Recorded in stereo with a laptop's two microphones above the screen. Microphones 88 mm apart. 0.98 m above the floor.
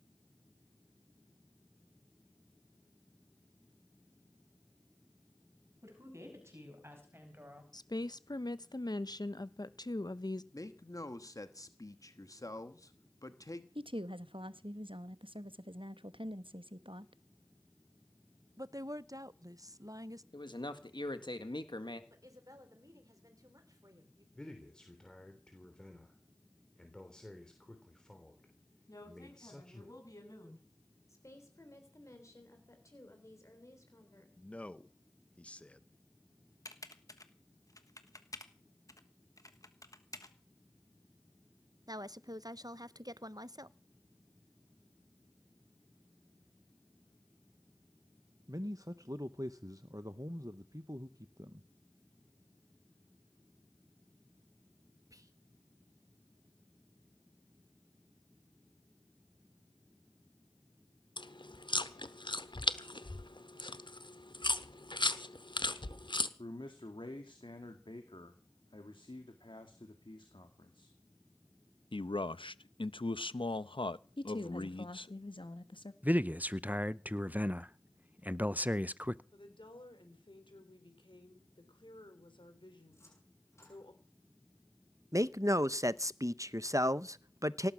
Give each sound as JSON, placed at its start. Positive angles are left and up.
{"t": 5.8, "sound": "a woman speaking", "side_deg": -35, "distance_m": 6.0}
{"t": 7.7, "sound": "a woman speaking", "side_deg": 50, "distance_m": 0.9}
{"t": 10.5, "sound": "a man speaking", "side_deg": 40, "distance_m": 1.1}
{"t": 13.8, "sound": "a woman speaking", "side_deg": -80, "distance_m": 0.9}
{"t": 18.6, "sound": "a woman speaking", "side_deg": -40, "distance_m": 0.6}
{"t": 20.3, "sound": "a man speaking", "side_deg": 60, "distance_m": 1.8}
{"t": 22.1, "sound": "a woman speaking", "side_deg": -40, "distance_m": 4.0}
{"t": 24.4, "sound": "a man speaking", "side_deg": 10, "distance_m": 3.0}
{"t": 28.9, "sound": "a woman speaking", "side_deg": 40, "distance_m": 8.5}
{"t": 31.1, "sound": "a woman speaking", "side_deg": 35, "distance_m": 3.0}
{"t": 34.4, "sound": "a man speaking", "side_deg": 15, "distance_m": 0.8}
{"t": 36.6, "sound": "typing on a keyboard", "side_deg": 40, "distance_m": 1.3}
{"t": 41.9, "sound": "a woman speaking", "side_deg": -45, "distance_m": 0.7}
{"t": 48.5, "sound": "a man speaking", "side_deg": -40, "distance_m": 0.6}
{"t": 55.1, "sound": "whispering", "side_deg": -40, "distance_m": 1.5}
{"t": 61.2, "sound": "chewing", "side_deg": 60, "distance_m": 0.9}
{"t": 66.4, "sound": "a man speaking", "side_deg": 65, "distance_m": 2.5}
{"t": 71.9, "sound": "a man speaking", "side_deg": 75, "distance_m": 0.6}
{"t": 74.2, "sound": "a woman speaking", "side_deg": 70, "distance_m": 1.5}
{"t": 76.0, "sound": "a man speaking", "side_deg": -20, "distance_m": 0.5}
{"t": 79.3, "sound": "a woman speaking", "side_deg": 65, "distance_m": 4.0}
{"t": 82.9, "sound": "a cupboard door", "side_deg": 35, "distance_m": 6.5}
{"t": 85.1, "sound": "a man speaking", "side_deg": -35, "distance_m": 0.7}